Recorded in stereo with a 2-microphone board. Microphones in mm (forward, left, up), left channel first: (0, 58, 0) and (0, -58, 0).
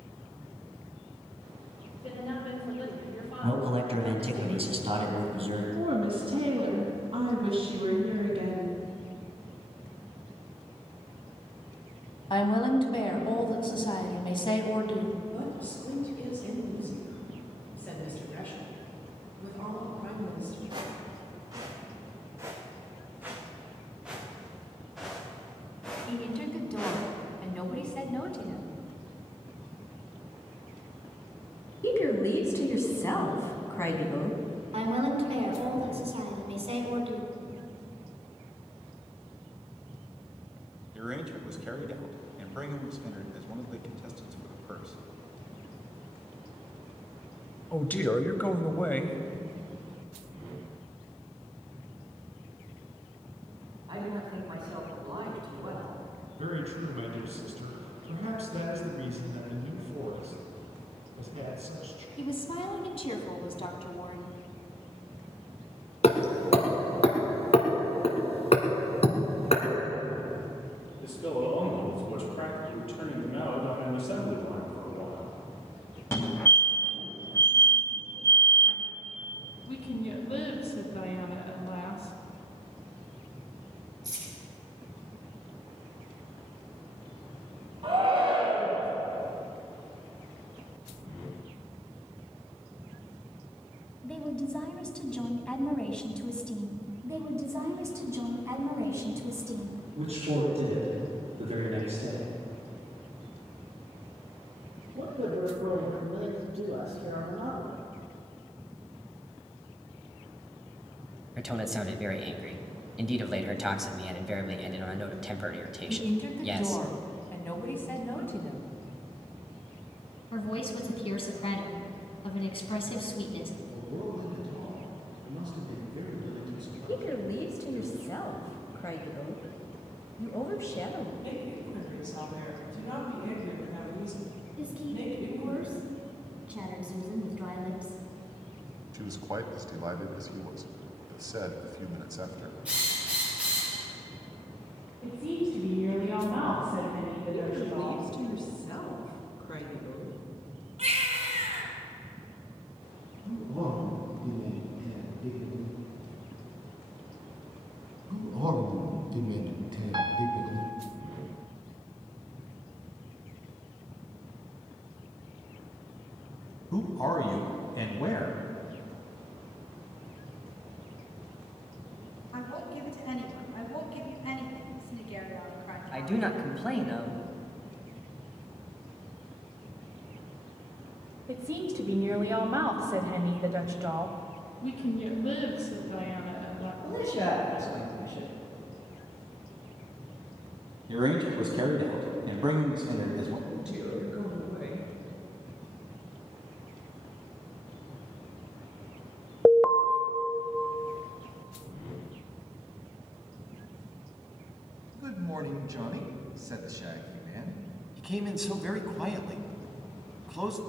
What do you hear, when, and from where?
1.9 s a woman speaking: 55° left (ahead or behind), 5 m
3.4 s a man speaking: 55° right (ahead or behind), 3 m
5.8 s a woman speaking: 60° right (ahead or behind), 2 m
12.3 s a woman speaking: 45° left (ahead or behind), 1.9 m
15.3 s a woman speaking: 15° left (ahead or behind), 6 m
20.7 s footsteps: 40° right (ahead or behind), 3.5 m; by 27.1 s 10° left (ahead or behind), 4 m
26.1 s a woman speaking: 10° left (ahead or behind), 2 m
31.8 s a woman speaking: 25° left (ahead or behind), 2 m
34.7 s a woman speaking: 60° right (ahead or behind), 2.5 m
40.9 s a man speaking: 5° right (ahead or behind), 1.2 m
47.7 s a man speaking: 15° left (ahead or behind), 1.0 m
53.9 s a man speaking: 40° right (ahead or behind), 2 m
56.4 s a man speaking: 70° right (ahead or behind), 4 m
62.2 s a woman speaking: 55° left (ahead or behind), 1.8 m
66.0 s hammering: 65° left (ahead or behind), 1.6 m
71.0 s a man speaking: 50° left (ahead or behind), 5.5 m
76.1 s a fire alarm: 25° left (ahead or behind), 3 m
79.7 s a woman speaking: 60° left (ahead or behind), 3 m
84.0 s a dropped coin: 35° right (ahead or behind), 6 m
87.8 s a shout: 50° right (ahead or behind), 1.9 m
94.0 s a woman speaking: 10° left (ahead or behind), 1.6 m
97.0 s a woman speaking: 25° right (ahead or behind), 1.7 m
100.0 s a man speaking: 65° right (ahead or behind), 4.5 m
105.0 s a man speaking: 70° right (ahead or behind), 7 m
111.4 s a man speaking: 5° right (ahead or behind), 1.2 m
115.9 s a woman speaking: 15° left (ahead or behind), 1.9 m
120.3 s a woman speaking: 55° left (ahead or behind), 2 m
123.6 s a man speaking: 40° right (ahead or behind), 4.5 m
126.9 s a woman speaking: 30° left (ahead or behind), 1.0 m
131.2 s a woman speaking: 35° left (ahead or behind), 6.5 m
134.6 s a woman speaking: 10° right (ahead or behind), 2.5 m
138.9 s a man speaking: 35° right (ahead or behind), 1.1 m
142.7 s a drill: 10° right (ahead or behind), 6.5 m
145.0 s a woman speaking: 5° right (ahead or behind), 5 m
147.3 s a woman speaking: 40° left (ahead or behind), 2.5 m
150.8 s a baby crying: 70° right (ahead or behind), 2 m
153.2 s a man speaking: 5° right (ahead or behind), 3.5 m
158.1 s a man speaking: 40° right (ahead or behind), 1.9 m
159.9 s a piano: 40° right (ahead or behind), 1.2 m
166.7 s a man speaking: 35° left (ahead or behind), 1.3 m
172.3 s a woman speaking: 55° left (ahead or behind), 2.5 m
175.9 s a man speaking: 5° left (ahead or behind), 1.7 m
181.3 s a woman speaking: 25° right (ahead or behind), 1.0 m
184.6 s a woman speaking: 60° left (ahead or behind), 3.5 m
186.8 s a man speaking: 25° left (ahead or behind), 5 m
190.9 s a man speaking: 45° right (ahead or behind), 1.4 m
193.5 s a man speaking: 5° right (ahead or behind), 4 m
199.4 s an alarm: centre (ahead or behind), 0.6 m
204.9 s a man speaking: 30° right (ahead or behind), 1.5 m
208.0 s a man speaking: 5° right (ahead or behind), 1.5 m